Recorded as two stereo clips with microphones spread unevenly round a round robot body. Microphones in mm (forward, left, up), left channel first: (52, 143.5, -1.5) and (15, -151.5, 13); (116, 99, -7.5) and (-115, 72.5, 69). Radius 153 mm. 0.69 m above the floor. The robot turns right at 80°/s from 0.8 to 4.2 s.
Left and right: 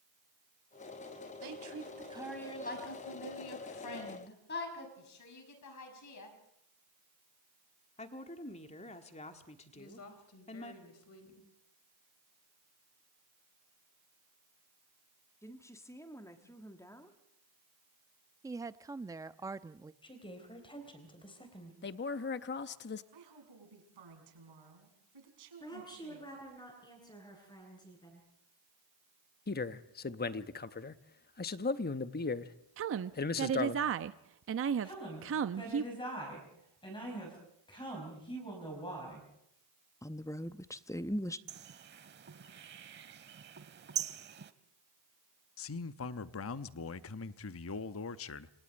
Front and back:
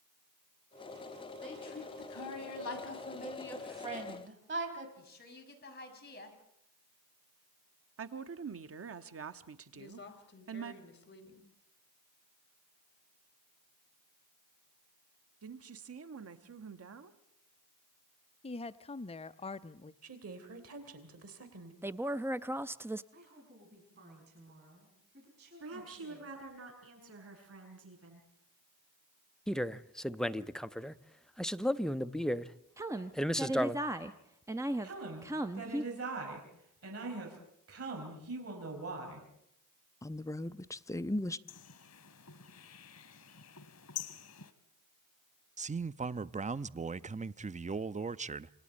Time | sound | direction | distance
1.4 | a woman speaking | 80° right | 4.5 m
5.0 | a woman speaking | 50° left | 5.5 m
8.0 | a woman speaking | 150° left | 1.3 m
9.7 | a woman speaking | 45° left | 4 m
15.4 | a woman speaking | 160° left | 1.5 m
18.4 | a woman speaking | 20° right | 0.6 m
20.0 | a woman speaking | 160° left | 3.5 m
21.8 | a woman speaking | 85° left | 0.5 m
23.1 | a woman speaking | 115° right | 5.5 m
25.6 | a woman speaking | 160° left | 8 m
29.5 | a man speaking | 60° left | 0.7 m
32.8 | a woman speaking | 75° right | 0.6 m
34.8 | a woman speaking | 160° left | 5.5 m
40.0 | a woman speaking | 15° left | 0.6 m
41.5 | a bird | 45° right | 0.9 m
45.6 | a man speaking | 115° left | 0.7 m